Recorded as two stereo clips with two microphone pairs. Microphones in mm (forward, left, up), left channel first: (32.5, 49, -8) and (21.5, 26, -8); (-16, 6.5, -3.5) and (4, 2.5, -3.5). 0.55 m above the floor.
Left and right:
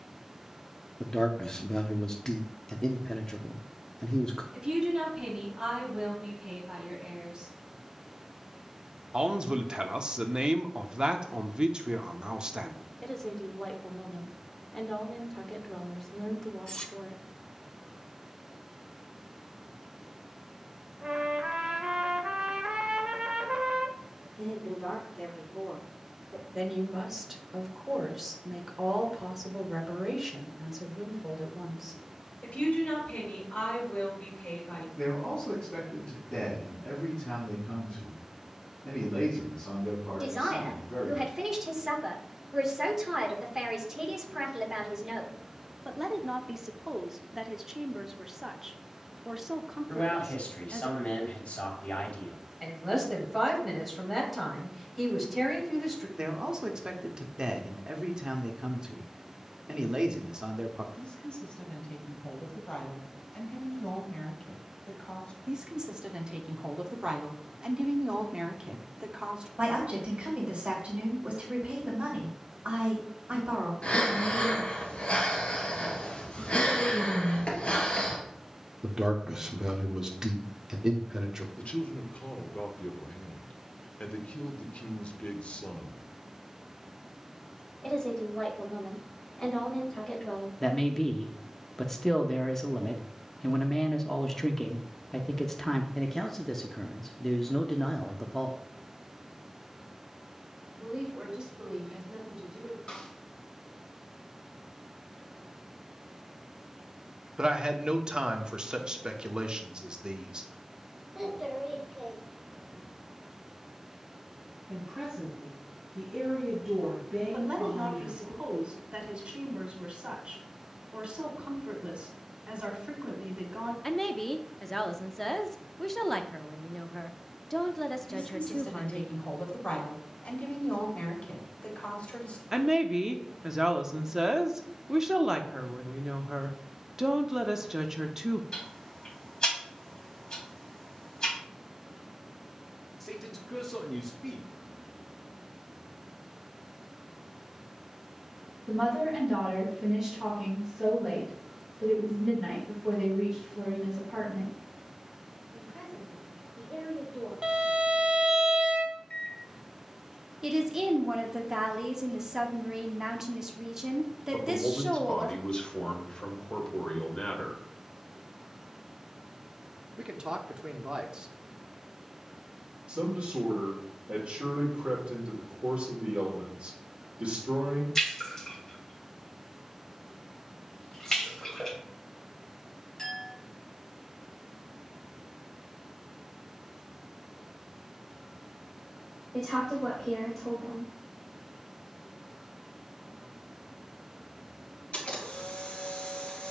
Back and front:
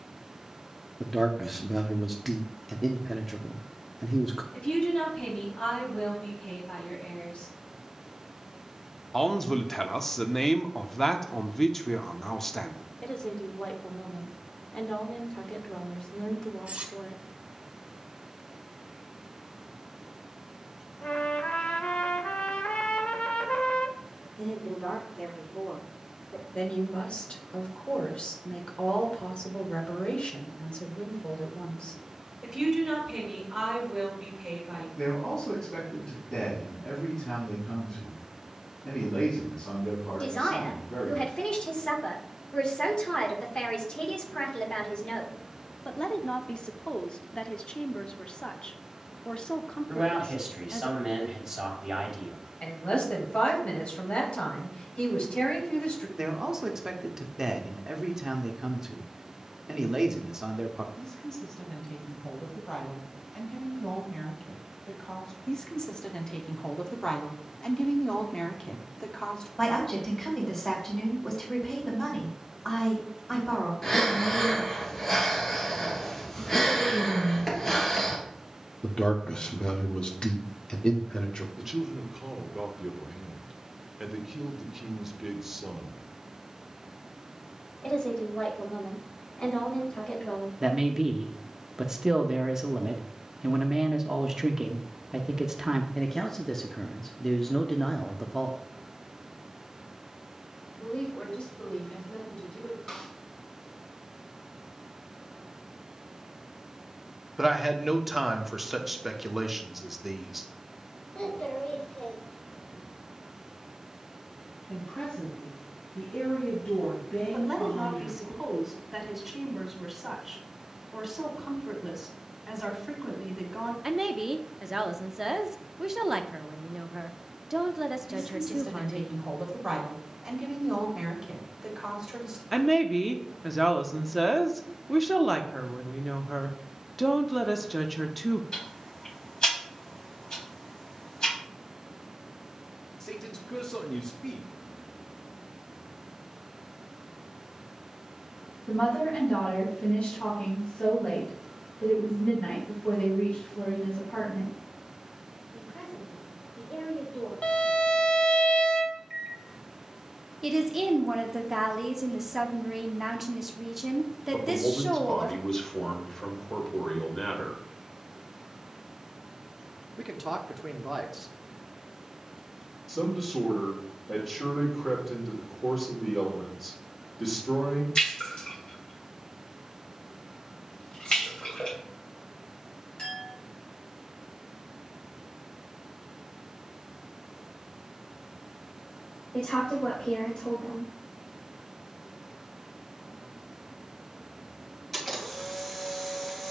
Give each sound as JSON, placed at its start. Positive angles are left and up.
{"t": 1.0, "sound": "a man speaking", "azimuth_deg": 80, "distance_m": 0.6}
{"t": 4.5, "sound": "a woman speaking", "azimuth_deg": -175, "distance_m": 3.0}
{"t": 9.1, "sound": "a man speaking", "azimuth_deg": -125, "distance_m": 0.7}
{"t": 13.0, "sound": "a woman speaking", "azimuth_deg": 135, "distance_m": 1.3}
{"t": 16.7, "sound": "cutlery clinking", "azimuth_deg": 10, "distance_m": 1.1}
{"t": 21.0, "sound": "a trumpet", "azimuth_deg": -170, "distance_m": 0.7}
{"t": 24.4, "sound": "a woman speaking", "azimuth_deg": 120, "distance_m": 4.5}
{"t": 26.5, "sound": "a woman speaking", "azimuth_deg": 165, "distance_m": 1.8}
{"t": 32.4, "sound": "a woman speaking", "azimuth_deg": 60, "distance_m": 3.0}
{"t": 35.0, "sound": "a man speaking", "azimuth_deg": 125, "distance_m": 4.5}
{"t": 40.2, "sound": "a man speaking", "azimuth_deg": 180, "distance_m": 1.8}
{"t": 45.9, "sound": "a woman speaking", "azimuth_deg": 175, "distance_m": 0.8}
{"t": 49.9, "sound": "a man speaking", "azimuth_deg": 65, "distance_m": 3.0}
{"t": 52.6, "sound": "a woman speaking", "azimuth_deg": 155, "distance_m": 2.5}
{"t": 56.2, "sound": "a man speaking", "azimuth_deg": -65, "distance_m": 1.0}
{"t": 61.0, "sound": "a woman speaking", "azimuth_deg": 110, "distance_m": 2.5}
{"t": 65.5, "sound": "a woman speaking", "azimuth_deg": -155, "distance_m": 1.1}
{"t": 69.6, "sound": "a woman speaking", "azimuth_deg": -125, "distance_m": 2.0}
{"t": 73.8, "sound": "breathing", "azimuth_deg": 105, "distance_m": 3.0}
{"t": 78.8, "sound": "a man speaking", "azimuth_deg": -175, "distance_m": 0.9}
{"t": 81.6, "sound": "a man speaking", "azimuth_deg": 65, "distance_m": 1.1}
{"t": 87.8, "sound": "a woman speaking", "azimuth_deg": 125, "distance_m": 2.5}
{"t": 90.6, "sound": "a man speaking", "azimuth_deg": 10, "distance_m": 0.8}
{"t": 96.0, "sound": "a man speaking", "azimuth_deg": 125, "distance_m": 0.6}
{"t": 100.7, "sound": "a woman speaking", "azimuth_deg": -165, "distance_m": 2.5}
{"t": 102.9, "sound": "a snare drum", "azimuth_deg": 110, "distance_m": 3.5}
{"t": 107.4, "sound": "a man speaking", "azimuth_deg": -85, "distance_m": 0.8}
{"t": 111.2, "sound": "a child speaking", "azimuth_deg": 165, "distance_m": 1.8}
{"t": 114.7, "sound": "a woman speaking", "azimuth_deg": 160, "distance_m": 3.5}
{"t": 117.3, "sound": "a woman speaking", "azimuth_deg": -90, "distance_m": 2.5}
{"t": 123.8, "sound": "a woman speaking", "azimuth_deg": 15, "distance_m": 0.6}
{"t": 128.1, "sound": "a woman speaking", "azimuth_deg": 55, "distance_m": 2.5}
{"t": 132.5, "sound": "a woman speaking", "azimuth_deg": -100, "distance_m": 0.7}
{"t": 138.5, "sound": "ticking", "azimuth_deg": 120, "distance_m": 4.0}
{"t": 143.0, "sound": "a man speaking", "azimuth_deg": 145, "distance_m": 0.8}
{"t": 148.7, "sound": "a woman speaking", "azimuth_deg": 155, "distance_m": 4.5}
{"t": 155.5, "sound": "a woman speaking", "azimuth_deg": 140, "distance_m": 2.0}
{"t": 157.4, "sound": "a violin", "azimuth_deg": -175, "distance_m": 0.8}
{"t": 159.1, "sound": "a microwave", "azimuth_deg": 40, "distance_m": 0.9}
{"t": 160.4, "sound": "a woman speaking", "azimuth_deg": -75, "distance_m": 1.0}
{"t": 164.3, "sound": "a man speaking", "azimuth_deg": 110, "distance_m": 1.9}
{"t": 170.0, "sound": "a man speaking", "azimuth_deg": -90, "distance_m": 0.8}
{"t": 172.9, "sound": "a man speaking", "azimuth_deg": -105, "distance_m": 1.6}
{"t": 177.9, "sound": "a splash", "azimuth_deg": 135, "distance_m": 3.0}
{"t": 183.0, "sound": "a clink", "azimuth_deg": 125, "distance_m": 3.5}
{"t": 189.3, "sound": "a woman speaking", "azimuth_deg": 145, "distance_m": 2.0}
{"t": 194.9, "sound": "a camera shutter", "azimuth_deg": 90, "distance_m": 2.5}